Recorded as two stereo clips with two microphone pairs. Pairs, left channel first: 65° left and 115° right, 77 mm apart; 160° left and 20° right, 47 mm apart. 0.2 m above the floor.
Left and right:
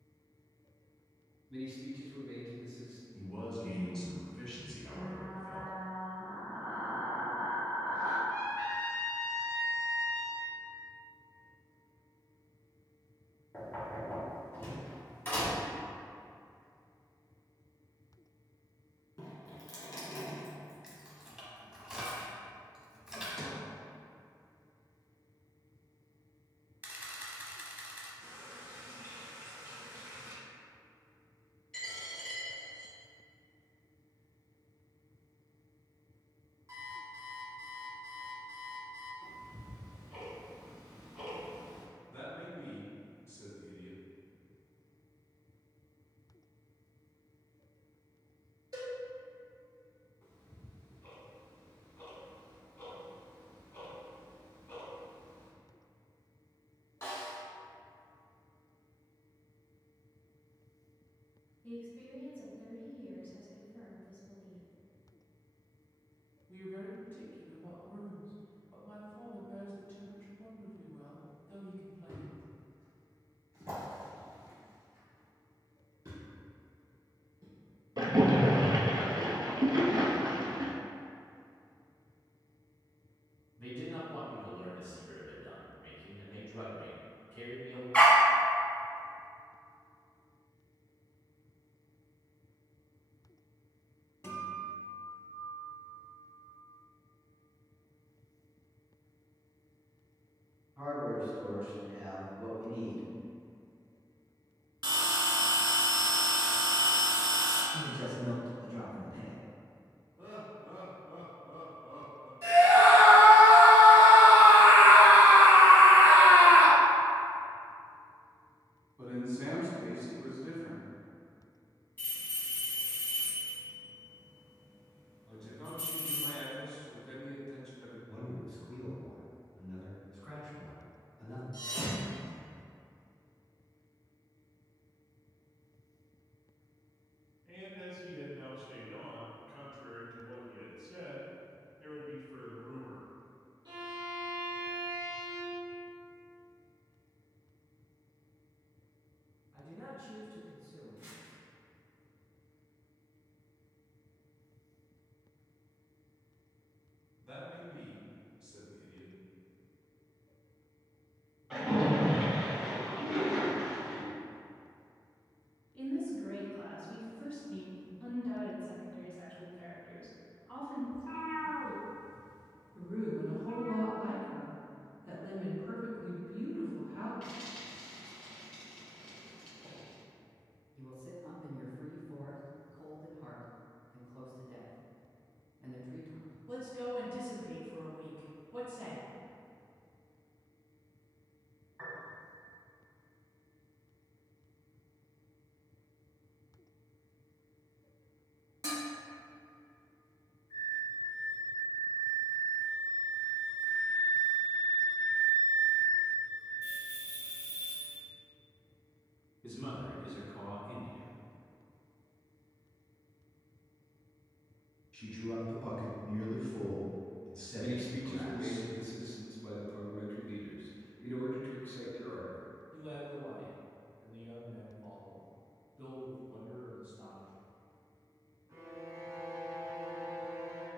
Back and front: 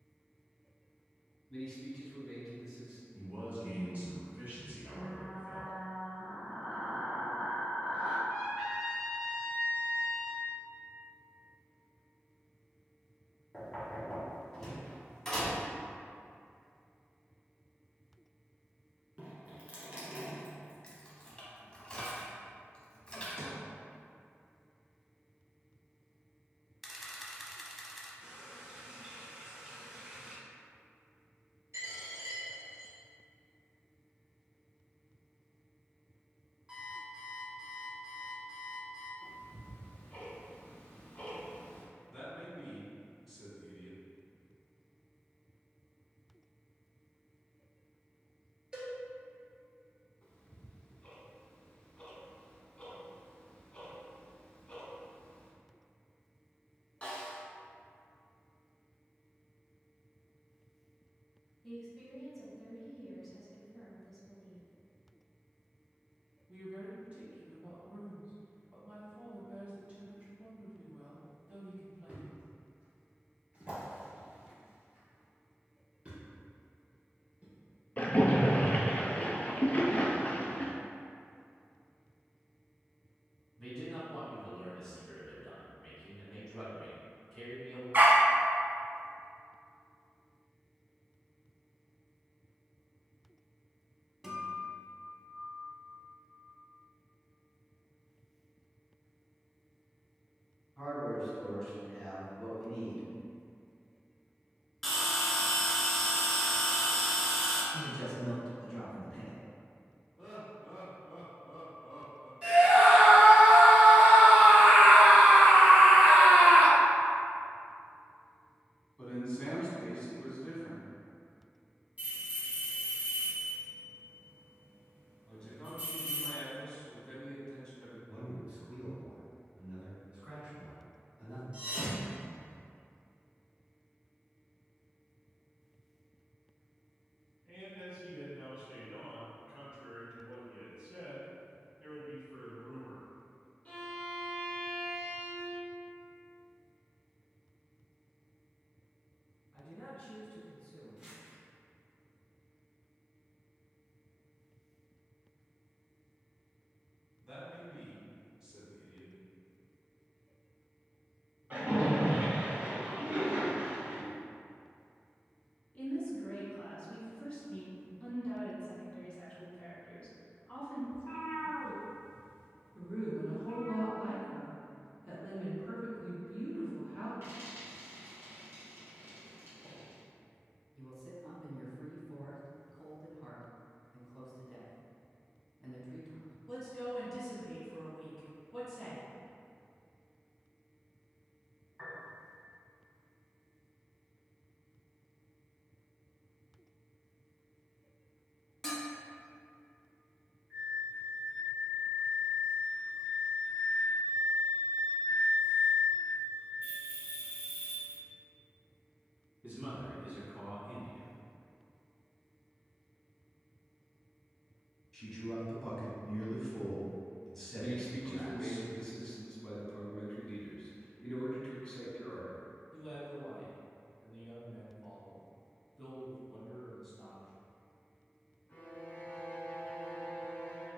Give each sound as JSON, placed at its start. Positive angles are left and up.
{"t": 1.5, "sound": "a man speaking", "azimuth_deg": 150, "distance_m": 1.0}
{"t": 3.1, "sound": "a man speaking", "azimuth_deg": -10, "distance_m": 1.6}
{"t": 4.9, "sound": "frying", "azimuth_deg": -90, "distance_m": 1.8}
{"t": 8.3, "sound": "a trumpet", "azimuth_deg": 40, "distance_m": 1.7}
{"t": 13.5, "sound": "knocking", "azimuth_deg": 90, "distance_m": 1.4}
{"t": 19.2, "sound": "dripping", "azimuth_deg": 35, "distance_m": 1.2}
{"t": 20.8, "sound": "keys jangling", "azimuth_deg": 165, "distance_m": 0.9}
{"t": 23.4, "sound": "a sliding door", "azimuth_deg": -25, "distance_m": 0.8}
{"t": 26.8, "sound": "a camera shutter", "azimuth_deg": -110, "distance_m": 0.6}
{"t": 28.2, "sound": "a running tap", "azimuth_deg": -85, "distance_m": 1.0}
{"t": 31.7, "sound": "a dropped coin", "azimuth_deg": -15, "distance_m": 1.8}
{"t": 36.7, "sound": "an alarm clock", "azimuth_deg": -80, "distance_m": 0.9}
{"t": 39.2, "sound": "ticking", "azimuth_deg": 165, "distance_m": 1.7}
{"t": 42.1, "sound": "a man speaking", "azimuth_deg": 75, "distance_m": 1.7}
{"t": 48.7, "sound": "a cowbell", "azimuth_deg": -90, "distance_m": 1.2}
{"t": 50.2, "sound": "ticking", "azimuth_deg": 105, "distance_m": 1.1}
{"t": 57.0, "sound": "a snare drum", "azimuth_deg": 105, "distance_m": 1.2}
{"t": 61.6, "sound": "a woman speaking", "azimuth_deg": 85, "distance_m": 1.2}
{"t": 66.5, "sound": "a woman speaking", "azimuth_deg": 25, "distance_m": 1.4}
{"t": 72.1, "sound": "a thud", "azimuth_deg": -75, "distance_m": 1.7}
{"t": 78.0, "sound": "a splash", "azimuth_deg": -145, "distance_m": 0.5}
{"t": 83.6, "sound": "a man speaking", "azimuth_deg": 100, "distance_m": 1.8}
{"t": 87.9, "sound": "a dog barking", "azimuth_deg": 0, "distance_m": 0.7}
{"t": 94.2, "sound": "a guitar", "azimuth_deg": 65, "distance_m": 0.8}
{"t": 100.8, "sound": "a man speaking", "azimuth_deg": -125, "distance_m": 1.3}
{"t": 104.8, "sound": "a bell", "azimuth_deg": -115, "distance_m": 0.7}
{"t": 107.7, "sound": "a man speaking", "azimuth_deg": -120, "distance_m": 1.8}
{"t": 110.2, "sound": "laughter", "azimuth_deg": -100, "distance_m": 1.8}
{"t": 112.4, "sound": "a scream", "azimuth_deg": -75, "distance_m": 1.5}
{"t": 119.0, "sound": "a man speaking", "azimuth_deg": -150, "distance_m": 1.2}
{"t": 122.0, "sound": "a bell", "azimuth_deg": 20, "distance_m": 1.8}
{"t": 125.3, "sound": "a man speaking", "azimuth_deg": 125, "distance_m": 1.1}
{"t": 128.1, "sound": "a man speaking", "azimuth_deg": -5, "distance_m": 1.8}
{"t": 131.5, "sound": "a thud", "azimuth_deg": 50, "distance_m": 1.7}
{"t": 137.4, "sound": "a man speaking", "azimuth_deg": -40, "distance_m": 1.0}
{"t": 143.7, "sound": "a violin", "azimuth_deg": -135, "distance_m": 1.4}
{"t": 149.5, "sound": "a man speaking", "azimuth_deg": -160, "distance_m": 1.3}
{"t": 151.0, "sound": "crumpling", "azimuth_deg": -85, "distance_m": 1.6}
{"t": 157.2, "sound": "a man speaking", "azimuth_deg": -60, "distance_m": 1.2}
{"t": 161.5, "sound": "a splash", "azimuth_deg": -35, "distance_m": 1.8}
{"t": 165.7, "sound": "a woman speaking", "azimuth_deg": 115, "distance_m": 1.4}
{"t": 170.9, "sound": "a cat meowing", "azimuth_deg": 120, "distance_m": 1.2}
{"t": 172.8, "sound": "a woman speaking", "azimuth_deg": -80, "distance_m": 1.8}
{"t": 177.2, "sound": "frying", "azimuth_deg": -10, "distance_m": 1.5}
{"t": 180.7, "sound": "a man speaking", "azimuth_deg": -100, "distance_m": 1.1}
{"t": 186.5, "sound": "a woman speaking", "azimuth_deg": -105, "distance_m": 1.1}
{"t": 191.8, "sound": "a piano", "azimuth_deg": -65, "distance_m": 1.2}
{"t": 198.6, "sound": "dishes clattering", "azimuth_deg": -125, "distance_m": 1.0}
{"t": 200.5, "sound": "a flute", "azimuth_deg": 40, "distance_m": 1.3}
{"t": 206.6, "sound": "a bell", "azimuth_deg": 30, "distance_m": 1.7}
{"t": 209.4, "sound": "a man speaking", "azimuth_deg": 15, "distance_m": 1.7}
{"t": 214.9, "sound": "a man speaking", "azimuth_deg": 100, "distance_m": 1.0}
{"t": 217.6, "sound": "a man speaking", "azimuth_deg": 100, "distance_m": 1.2}
{"t": 222.7, "sound": "a man speaking", "azimuth_deg": -115, "distance_m": 1.1}
{"t": 228.5, "sound": "a violin", "azimuth_deg": -155, "distance_m": 0.8}